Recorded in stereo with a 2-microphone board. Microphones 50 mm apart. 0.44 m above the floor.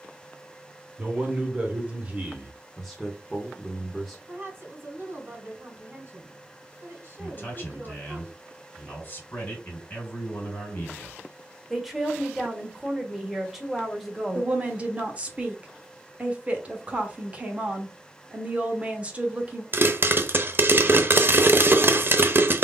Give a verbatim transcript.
No one knew better than he. A step boldly and brisk. Perhaps it was a little above their comprehension, but it showed. You touch him, Dan, and I'll spread it in every one of our media. They trailed me down and cornered me here two hours ago. The woman did not speak. A fit of coughing came on, and the old man stood looking...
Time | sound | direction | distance
1.0 | a man speaking | 25° right (ahead or behind) | 1.1 m
2.8 | a man speaking | centre (ahead or behind) | 0.8 m
4.3 | a woman speaking | 45° right (ahead or behind) | 2 m
7.2 | a man speaking | 40° left (ahead or behind) | 2 m
11.7 | a woman speaking | 5° right (ahead or behind) | 1.1 m
14.3 | a woman speaking | 25° right (ahead or behind) | 0.9 m
19.7 | a pop | 45° right (ahead or behind) | 0.5 m